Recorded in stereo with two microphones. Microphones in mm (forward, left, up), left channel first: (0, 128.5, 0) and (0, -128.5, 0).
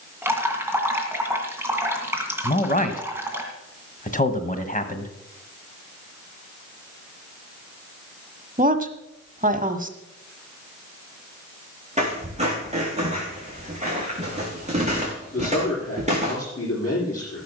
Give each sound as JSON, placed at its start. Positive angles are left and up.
{"t": 0.2, "sound": "dripping", "side_deg": -10, "distance_m": 2.5}
{"t": 2.4, "sound": "a man speaking", "side_deg": 30, "distance_m": 1.2}
{"t": 8.6, "sound": "a woman speaking", "side_deg": -30, "distance_m": 1.1}
{"t": 12.0, "sound": "a squeak", "side_deg": -25, "distance_m": 3.5}
{"t": 15.3, "sound": "a man speaking", "side_deg": 60, "distance_m": 9.0}